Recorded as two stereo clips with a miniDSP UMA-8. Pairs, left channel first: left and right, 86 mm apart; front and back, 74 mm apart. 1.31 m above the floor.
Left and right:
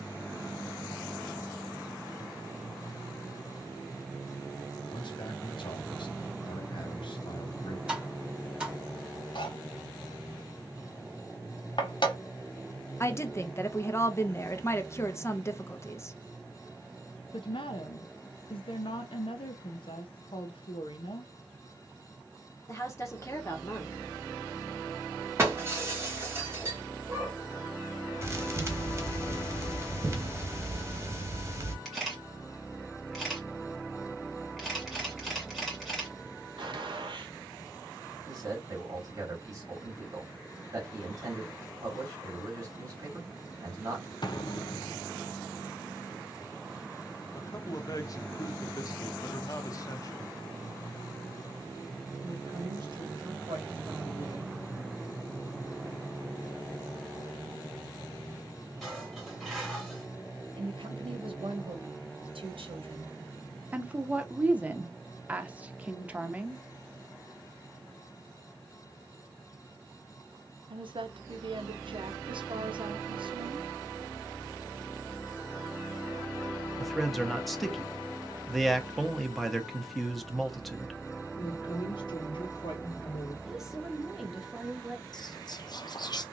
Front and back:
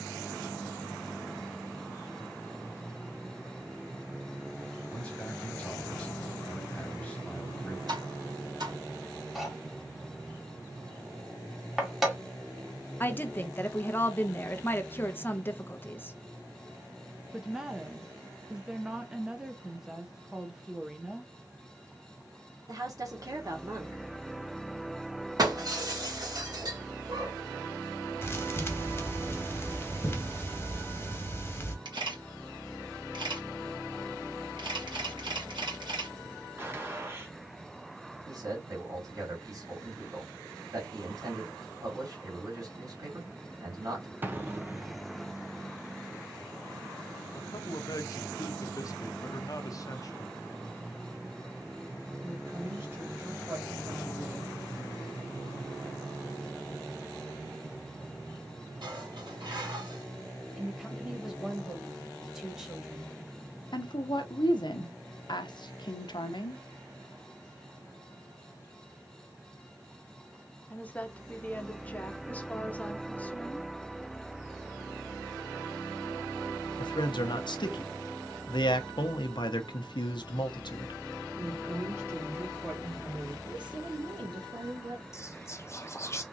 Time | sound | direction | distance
4.9 | a man speaking | 75° left | 1.3 m
7.9 | tapping | 165° right | 2.5 m
9.3 | cutlery clinking | 95° left | 1.2 m
13.0 | a woman speaking | 50° left | 0.5 m
17.3 | a woman speaking | 100° left | 0.6 m
22.7 | a woman speaking | 145° left | 1.5 m
25.4 | breaking glass | 150° right | 1.7 m
28.2 | a thud | 45° right | 1.2 m
31.9 | a camera shutter | straight behind | 2 m
36.6 | a gunshot | 115° right | 1.1 m
38.3 | a man speaking | 140° right | 2 m
44.2 | an explosion | 120° left | 0.6 m
47.3 | a man speaking | 40° left | 0.7 m
52.2 | a woman speaking | 120° right | 1.9 m
58.8 | dishes clattering | straight behind | 2 m
60.6 | a woman speaking | 95° right | 1.2 m
63.7 | a woman speaking | 15° right | 0.7 m
70.7 | a woman speaking | 70° right | 0.6 m
76.8 | a man speaking | straight ahead | 0.7 m
81.4 | a woman speaking | 110° left | 1.5 m
83.5 | a woman speaking | 175° right | 1.3 m
85.1 | whispering | 55° left | 0.7 m